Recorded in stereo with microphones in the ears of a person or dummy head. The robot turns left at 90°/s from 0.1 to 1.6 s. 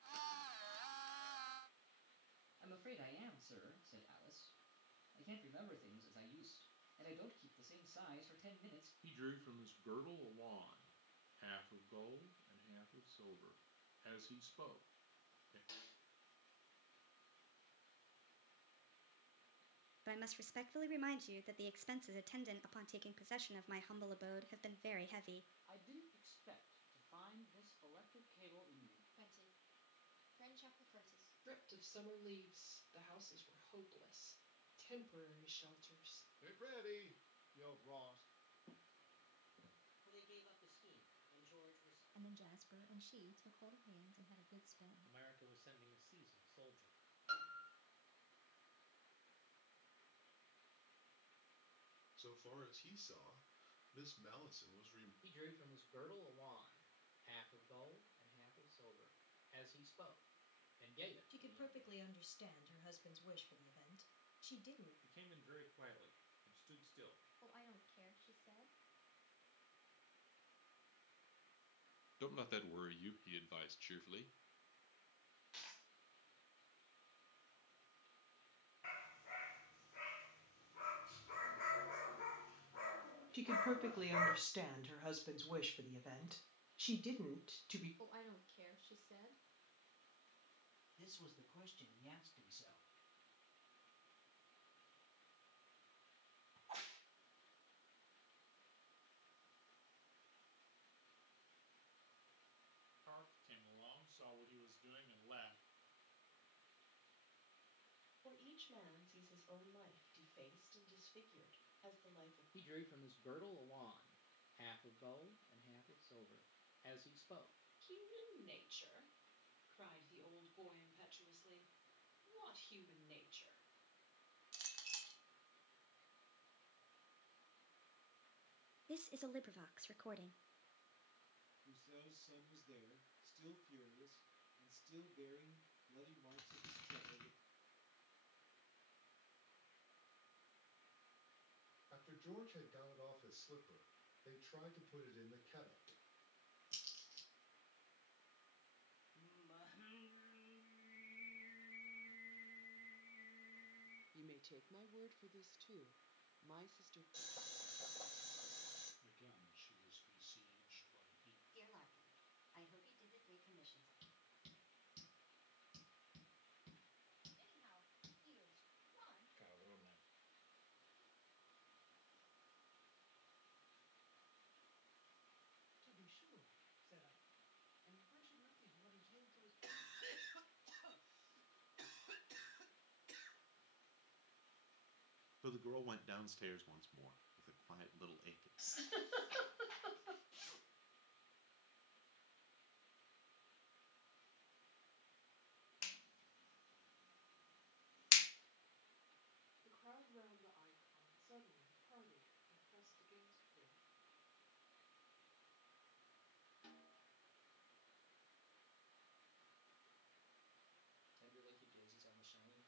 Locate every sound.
2.6 s a man speaking: 50° right (ahead or behind), 1.6 m
9.0 s a man speaking: 80° right, 0.9 m
15.7 s a snare drum: 15° left (ahead or behind), 1.7 m
20.1 s a woman speaking: 55° right (ahead or behind), 0.6 m
25.6 s a man speaking: 15° right (ahead or behind), 1.8 m
29.2 s a woman speaking: 25° right (ahead or behind), 2.5 m
31.4 s a woman speaking: 25° right (ahead or behind), 3.5 m
36.4 s a man speaking: 10° right (ahead or behind), 1.9 m
38.7 s footsteps: 5° left (ahead or behind), 1.6 m; by 39.8 s 30° right (ahead or behind), 1.4 m
40.0 s a man speaking: 45° left (ahead or behind), 2 m
42.1 s a woman speaking: 70° right (ahead or behind), 0.7 m
45.0 s a man speaking: 45° right (ahead or behind), 1.2 m
47.3 s a piano: 40° right (ahead or behind), 3 m
52.2 s a man speaking: 5° left (ahead or behind), 3.5 m
55.2 s a man speaking: 15° right (ahead or behind), 5 m
61.3 s a woman speaking: 60° left (ahead or behind), 1.3 m
65.0 s a man speaking: 55° right (ahead or behind), 1.1 m
67.4 s a woman speaking: 5° left (ahead or behind), 1.4 m
72.2 s a man speaking: 60° left (ahead or behind), 0.7 m
75.5 s a dropped coin: 5° right (ahead or behind), 1.6 m
78.8 s a dog barking: 45° left (ahead or behind), 1.6 m
83.3 s a woman speaking: 10° right (ahead or behind), 1.5 m
88.0 s a woman speaking: 60° right (ahead or behind), 1.4 m
91.0 s a man speaking: 5° right (ahead or behind), 4.5 m
96.6 s a crack: 35° right (ahead or behind), 1.0 m
103.1 s a man speaking: 70° right (ahead or behind), 1.6 m
108.2 s a woman speaking: 10° right (ahead or behind), 5 m
112.5 s a man speaking: 15° left (ahead or behind), 0.9 m
117.8 s a woman speaking: 30° right (ahead or behind), 3.5 m
124.5 s a clink: 80° right, 0.9 m
128.9 s a woman speaking: 10° right (ahead or behind), 0.6 m
131.7 s a man speaking: 60° right (ahead or behind), 2 m
136.3 s a squeak: 15° left (ahead or behind), 1.7 m
141.9 s a man speaking: 10° right (ahead or behind), 4 m
145.9 s a crack: 20° right (ahead or behind), 1.9 m
149.2 s singing: 40° left (ahead or behind), 1.0 m
154.1 s a woman speaking: 25° right (ahead or behind), 0.5 m
157.1 s boiling: 25° right (ahead or behind), 4.5 m
159.0 s a man speaking: 5° right (ahead or behind), 4.5 m
161.5 s a woman speaking: centre (ahead or behind), 3.5 m
164.0 s tapping: 30° right (ahead or behind), 3.5 m
167.4 s a woman speaking: 25° right (ahead or behind), 5 m
169.4 s a man speaking: 40° right (ahead or behind), 1.5 m
175.8 s a man speaking: 15° right (ahead or behind), 4 m
179.6 s a cough: 65° right (ahead or behind), 1.2 m
185.4 s a man speaking: 75° right (ahead or behind), 0.9 m
188.6 s a giggle: centre (ahead or behind), 2 m
190.3 s a zipper: centre (ahead or behind), 1.7 m
195.8 s a clap: 85° left, 0.9 m
199.6 s a woman speaking: 15° right (ahead or behind), 2 m
206.6 s a snare drum: 10° right (ahead or behind), 2.5 m
211.2 s a man speaking: 55° right (ahead or behind), 1.9 m